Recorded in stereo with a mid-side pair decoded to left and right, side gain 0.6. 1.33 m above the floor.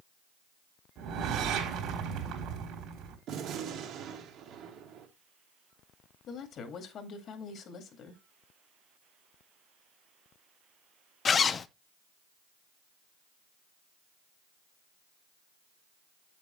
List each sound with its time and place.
1.0 s a whoosh: 65° right, 3.5 m
3.3 s a gunshot: 60° right, 2 m
6.3 s a woman speaking: 50° left, 2 m
11.2 s a zipper: 35° left, 0.6 m